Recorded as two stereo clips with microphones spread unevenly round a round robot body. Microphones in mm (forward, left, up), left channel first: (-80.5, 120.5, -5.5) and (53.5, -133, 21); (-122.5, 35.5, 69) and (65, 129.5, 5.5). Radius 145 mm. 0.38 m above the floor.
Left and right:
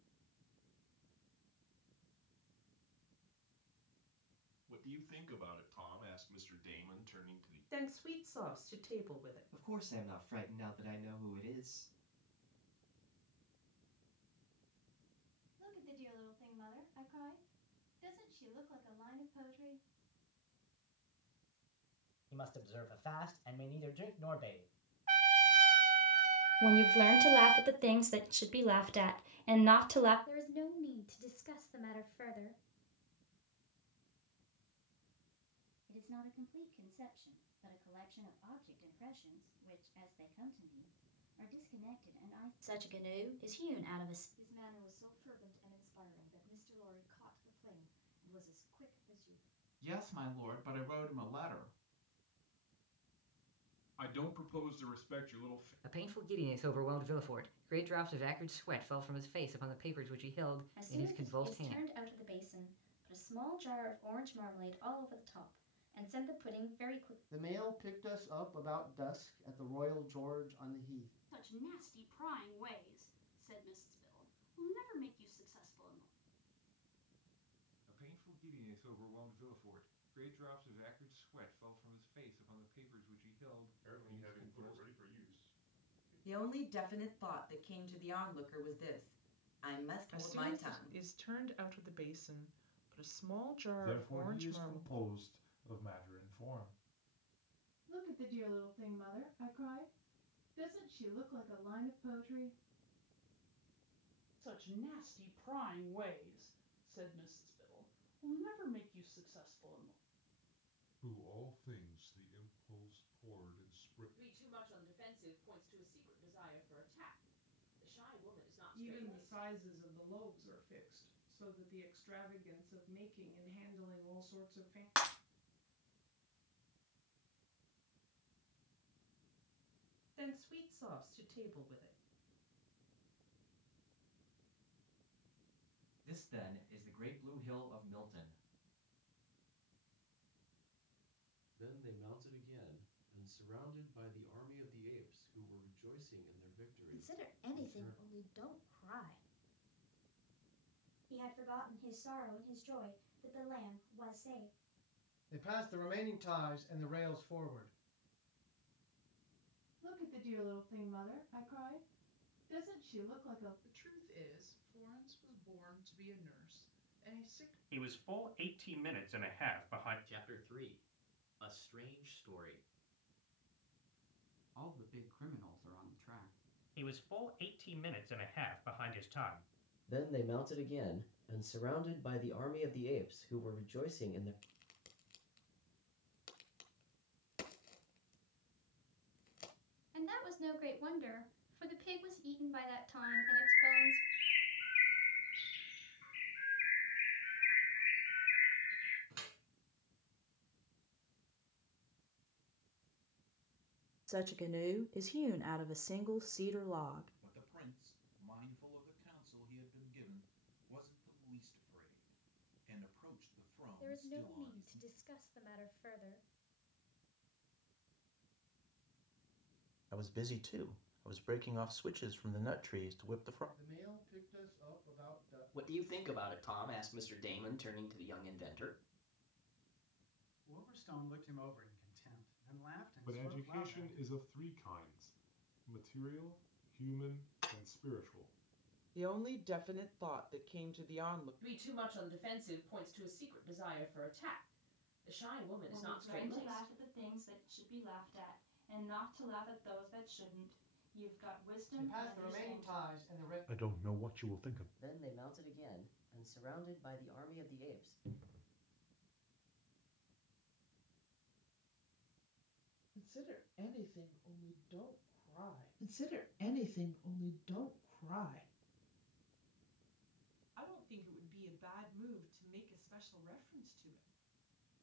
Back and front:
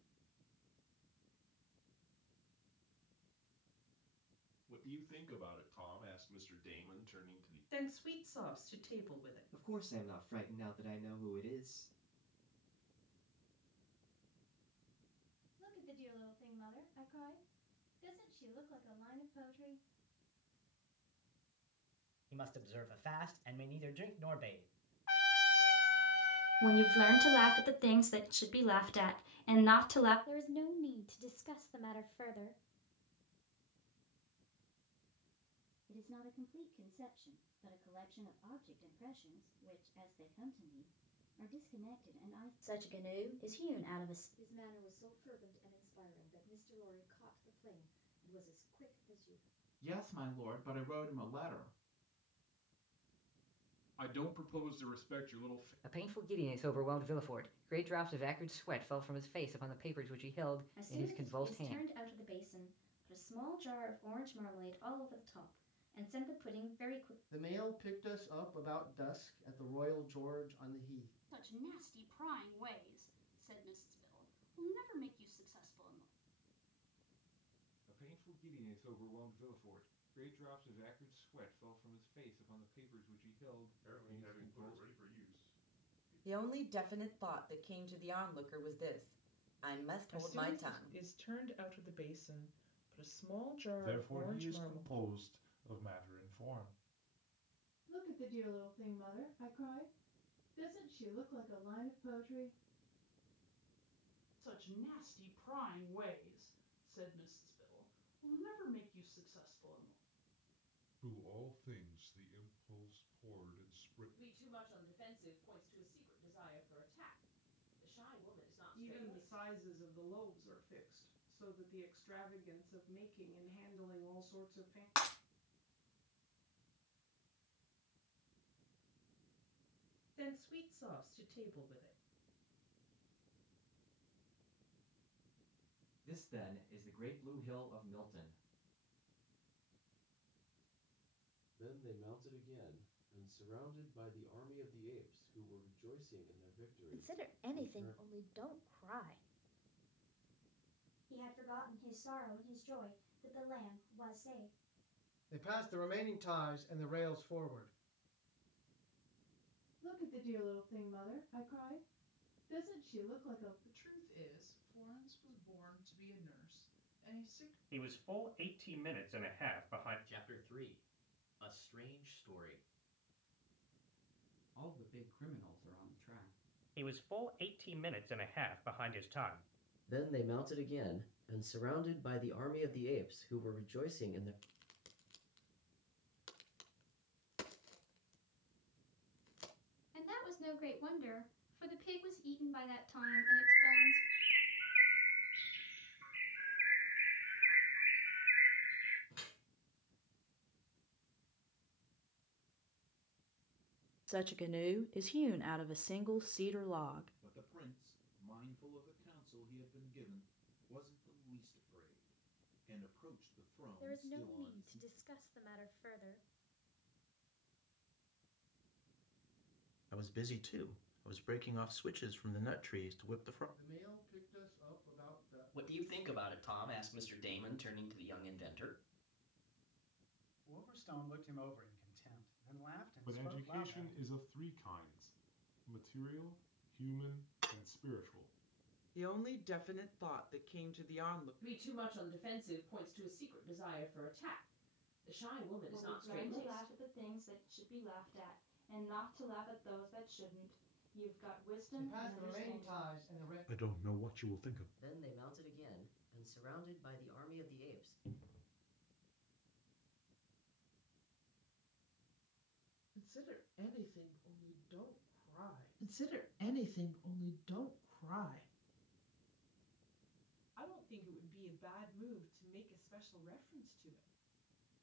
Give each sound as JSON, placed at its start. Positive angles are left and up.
{"t": 4.7, "sound": "a man speaking", "azimuth_deg": -80, "distance_m": 5.5}
{"t": 7.7, "sound": "a woman speaking", "azimuth_deg": -145, "distance_m": 4.0}
{"t": 9.5, "sound": "a man speaking", "azimuth_deg": -90, "distance_m": 8.0}
{"t": 15.6, "sound": "a woman speaking", "azimuth_deg": -90, "distance_m": 9.0}
{"t": 22.3, "sound": "a man speaking", "azimuth_deg": 50, "distance_m": 2.5}
{"t": 25.1, "sound": "a trumpet", "azimuth_deg": -130, "distance_m": 1.4}
{"t": 26.6, "sound": "a woman speaking", "azimuth_deg": -125, "distance_m": 1.5}
{"t": 30.3, "sound": "a woman speaking", "azimuth_deg": 130, "distance_m": 1.3}
{"t": 35.9, "sound": "a woman speaking", "azimuth_deg": -60, "distance_m": 8.0}
{"t": 42.6, "sound": "a woman speaking", "azimuth_deg": -60, "distance_m": 1.8}
{"t": 44.4, "sound": "a woman speaking", "azimuth_deg": -95, "distance_m": 9.0}
{"t": 49.8, "sound": "a woman speaking", "azimuth_deg": -65, "distance_m": 3.5}
{"t": 54.0, "sound": "a man speaking", "azimuth_deg": 150, "distance_m": 2.5}
{"t": 55.8, "sound": "a man speaking", "azimuth_deg": -45, "distance_m": 1.3}
{"t": 60.8, "sound": "a woman speaking", "azimuth_deg": -60, "distance_m": 4.0}
{"t": 67.3, "sound": "a man speaking", "azimuth_deg": -145, "distance_m": 3.0}
{"t": 71.3, "sound": "a woman speaking", "azimuth_deg": 85, "distance_m": 3.0}
{"t": 77.9, "sound": "a man speaking", "azimuth_deg": -90, "distance_m": 4.5}
{"t": 83.8, "sound": "a man speaking", "azimuth_deg": -60, "distance_m": 6.0}
{"t": 86.2, "sound": "a woman speaking", "azimuth_deg": 90, "distance_m": 2.5}
{"t": 90.1, "sound": "a woman speaking", "azimuth_deg": -85, "distance_m": 1.4}
{"t": 93.8, "sound": "a man speaking", "azimuth_deg": 60, "distance_m": 2.0}
{"t": 97.9, "sound": "a woman speaking", "azimuth_deg": -100, "distance_m": 6.0}
{"t": 104.4, "sound": "a woman speaking", "azimuth_deg": -135, "distance_m": 2.0}
{"t": 111.0, "sound": "a man speaking", "azimuth_deg": 55, "distance_m": 2.0}
{"t": 114.2, "sound": "a woman speaking", "azimuth_deg": -115, "distance_m": 5.5}
{"t": 118.7, "sound": "a woman speaking", "azimuth_deg": -120, "distance_m": 4.0}
{"t": 125.0, "sound": "breaking glass", "azimuth_deg": -150, "distance_m": 3.0}
{"t": 130.2, "sound": "a woman speaking", "azimuth_deg": -95, "distance_m": 3.5}
{"t": 136.1, "sound": "a man speaking", "azimuth_deg": -75, "distance_m": 5.0}
{"t": 141.6, "sound": "a man speaking", "azimuth_deg": -75, "distance_m": 8.0}
{"t": 146.9, "sound": "a woman speaking", "azimuth_deg": 95, "distance_m": 1.8}
{"t": 151.1, "sound": "a woman speaking", "azimuth_deg": -105, "distance_m": 7.0}
{"t": 155.3, "sound": "a man speaking", "azimuth_deg": 160, "distance_m": 2.0}
{"t": 159.8, "sound": "a woman speaking", "azimuth_deg": -95, "distance_m": 6.0}
{"t": 163.6, "sound": "a woman speaking", "azimuth_deg": -115, "distance_m": 5.0}
{"t": 167.7, "sound": "a man speaking", "azimuth_deg": -45, "distance_m": 2.5}
{"t": 170.1, "sound": "a man speaking", "azimuth_deg": -110, "distance_m": 4.5}
{"t": 174.6, "sound": "a man speaking", "azimuth_deg": -100, "distance_m": 3.0}
{"t": 176.8, "sound": "a man speaking", "azimuth_deg": 95, "distance_m": 1.5}
{"t": 179.9, "sound": "a man speaking", "azimuth_deg": 175, "distance_m": 1.4}
{"t": 184.4, "sound": "a crack", "azimuth_deg": 170, "distance_m": 1.2}
{"t": 189.9, "sound": "a woman speaking", "azimuth_deg": -110, "distance_m": 2.0}
{"t": 193.0, "sound": "a bird", "azimuth_deg": 110, "distance_m": 2.0}
{"t": 199.1, "sound": "dripping", "azimuth_deg": -100, "distance_m": 2.5}
{"t": 204.1, "sound": "a woman speaking", "azimuth_deg": 20, "distance_m": 0.8}
{"t": 207.2, "sound": "a man speaking", "azimuth_deg": -60, "distance_m": 7.5}
{"t": 213.8, "sound": "a woman speaking", "azimuth_deg": 165, "distance_m": 1.3}
{"t": 219.9, "sound": "a man speaking", "azimuth_deg": -140, "distance_m": 1.1}
{"t": 223.6, "sound": "a man speaking", "azimuth_deg": -120, "distance_m": 3.5}
{"t": 225.5, "sound": "a man speaking", "azimuth_deg": -165, "distance_m": 3.5}
{"t": 230.5, "sound": "a man speaking", "azimuth_deg": 155, "distance_m": 3.0}
{"t": 233.1, "sound": "a man speaking", "azimuth_deg": 135, "distance_m": 3.0}
{"t": 237.4, "sound": "breaking glass", "azimuth_deg": 60, "distance_m": 1.4}
{"t": 238.9, "sound": "a woman speaking", "azimuth_deg": -135, "distance_m": 1.1}
{"t": 241.4, "sound": "a woman speaking", "azimuth_deg": -60, "distance_m": 5.5}
{"t": 245.7, "sound": "a woman speaking", "azimuth_deg": -65, "distance_m": 5.0}
{"t": 251.8, "sound": "a man speaking", "azimuth_deg": -50, "distance_m": 3.5}
{"t": 253.5, "sound": "a man speaking", "azimuth_deg": -150, "distance_m": 1.1}
{"t": 254.8, "sound": "a man speaking", "azimuth_deg": -165, "distance_m": 2.0}
{"t": 258.1, "sound": "a cupboard door", "azimuth_deg": -95, "distance_m": 1.0}
{"t": 262.9, "sound": "a woman speaking", "azimuth_deg": 180, "distance_m": 1.9}
{"t": 265.8, "sound": "a woman speaking", "azimuth_deg": -175, "distance_m": 3.0}
{"t": 270.6, "sound": "a woman speaking", "azimuth_deg": -70, "distance_m": 5.0}